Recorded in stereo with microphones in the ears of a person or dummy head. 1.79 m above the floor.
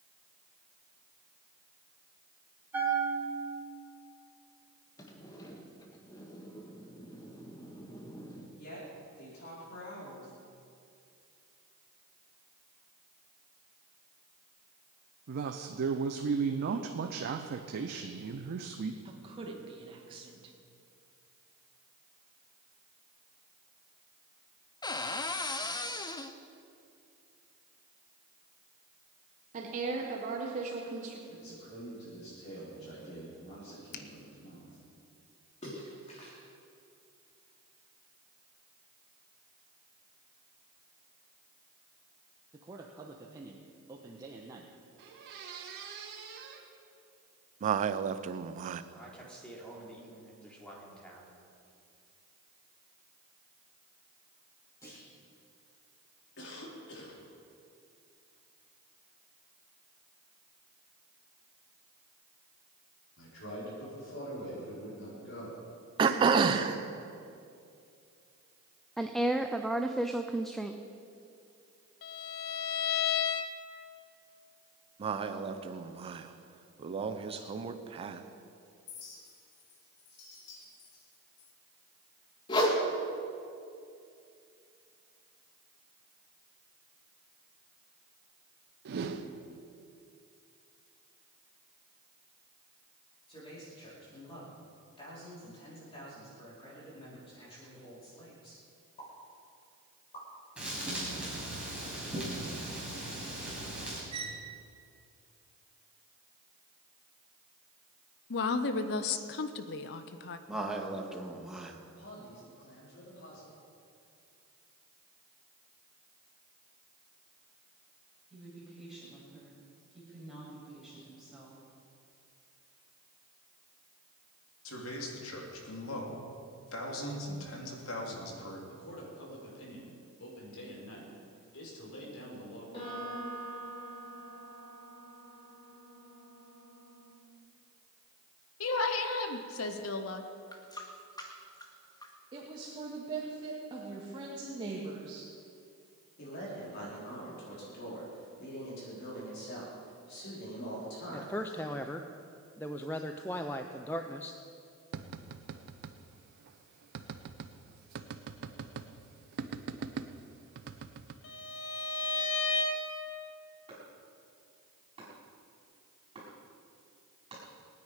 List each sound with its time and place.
2.7 s a bell: 10° right (ahead or behind), 6.5 m
5.0 s a sliding door: 25° left (ahead or behind), 1.9 m
8.6 s a woman speaking: 55° left (ahead or behind), 5.5 m
15.3 s a man speaking: 60° right (ahead or behind), 0.9 m
19.1 s a woman speaking: 30° right (ahead or behind), 2.5 m
24.8 s a cupboard door: 20° left (ahead or behind), 0.7 m
29.5 s a woman speaking: 40° right (ahead or behind), 1.7 m
31.3 s a man speaking: 35° left (ahead or behind), 5.5 m
33.9 s a finger snap: 55° left (ahead or behind), 1.0 m
35.6 s a splash: 35° left (ahead or behind), 4.5 m
42.5 s a man speaking: 20° right (ahead or behind), 1.3 m
45.0 s a squeak: 60° right (ahead or behind), 2.5 m
47.6 s a man speaking: 45° right (ahead or behind), 0.7 m
48.9 s a man speaking: 10° left (ahead or behind), 4 m
54.8 s a clunk: 15° left (ahead or behind), 8 m
56.4 s a cough: 75° left (ahead or behind), 4.5 m
63.2 s a man speaking: 70° left (ahead or behind), 4.5 m
66.0 s throat clearing: 25° right (ahead or behind), 0.9 m
69.0 s a woman speaking: 5° right (ahead or behind), 0.6 m
72.0 s a violin: 65° left (ahead or behind), 0.8 m
75.0 s a man speaking: 35° right (ahead or behind), 0.8 m
78.9 s a clink: 60° left (ahead or behind), 4 m
82.5 s a whoosh: 30° left (ahead or behind), 2 m
88.8 s a whoosh: 60° right (ahead or behind), 1.1 m
93.3 s a man speaking: 25° left (ahead or behind), 5 m
99.0 s a pop: 30° left (ahead or behind), 7 m
100.6 s a thud: 5° right (ahead or behind), 7 m
104.1 s a squeak: 35° right (ahead or behind), 1.3 m
108.3 s a woman speaking: 60° left (ahead or behind), 1.0 m
110.5 s a man speaking: centre (ahead or behind), 2.0 m
111.8 s a man speaking: 50° left (ahead or behind), 5 m
118.3 s a woman speaking: 5° right (ahead or behind), 7.5 m
124.7 s a man speaking: 80° left, 3.5 m
128.7 s a man speaking: 80° left, 4.5 m
132.7 s a piano: 35° left (ahead or behind), 5 m
138.6 s a woman speaking: 85° left, 1.1 m
140.5 s a running tap: 20° left (ahead or behind), 1.7 m
142.3 s a woman speaking: 25° right (ahead or behind), 2 m
146.2 s a man speaking: 55° left (ahead or behind), 4.5 m
151.1 s a man speaking: 15° left (ahead or behind), 0.7 m
154.9 s tapping: 60° right (ahead or behind), 0.9 m
161.2 s a violin: 60° left (ahead or behind), 2.5 m
163.7 s chopping: 35° right (ahead or behind), 6 m